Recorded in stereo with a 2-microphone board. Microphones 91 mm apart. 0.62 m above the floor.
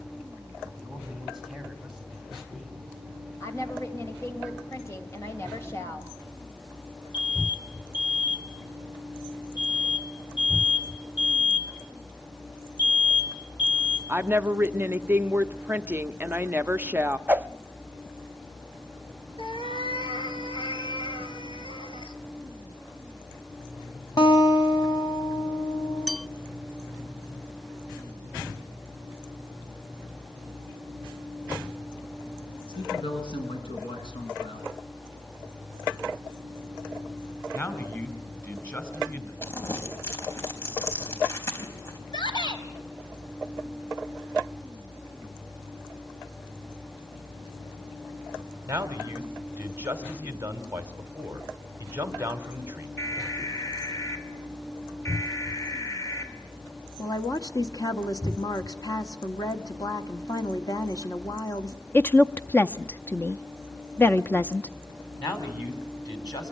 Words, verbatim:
Dwarfing was terrorless and free. I've never written anything worth printing, and I never shall. I've never written anything worth printing, and I never shall. Stephen Dillison went to a white storm cloud. Now the youth did just as he had done. Now the youth did just as he had done twice before. He jumped down from the tree. While I watched these cabalistic marks pass from red to black and finally vanish in a wild... It looked pleasant to me. Very pleasant. Now the youth did just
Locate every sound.
0.8 s a man speaking: 5° right (ahead or behind), 4 m
3.4 s a woman speaking: 30° left (ahead or behind), 2.5 m
7.1 s an alarm: 60° left (ahead or behind), 3.5 m
14.1 s a woman speaking: 20° right (ahead or behind), 0.8 m
17.3 s a whoosh: 20° right (ahead or behind), 0.5 m
19.4 s a cat meowing: 70° left (ahead or behind), 2 m
24.2 s a guitar: 50° left (ahead or behind), 2 m
26.1 s a bell: centre (ahead or behind), 0.5 m
32.7 s a man speaking: 70° left (ahead or behind), 6.5 m
37.5 s a man speaking: 30° left (ahead or behind), 3.5 m
39.4 s crumpling: 30° left (ahead or behind), 4 m
42.1 s a shout: 55° left (ahead or behind), 4 m
48.7 s a man speaking: 25° right (ahead or behind), 2.5 m
53.0 s an alarm: 35° left (ahead or behind), 3 m
57.0 s a woman speaking: 45° left (ahead or behind), 1.4 m
61.9 s a woman speaking: 25° left (ahead or behind), 0.6 m
65.2 s a man speaking: 50° left (ahead or behind), 4.5 m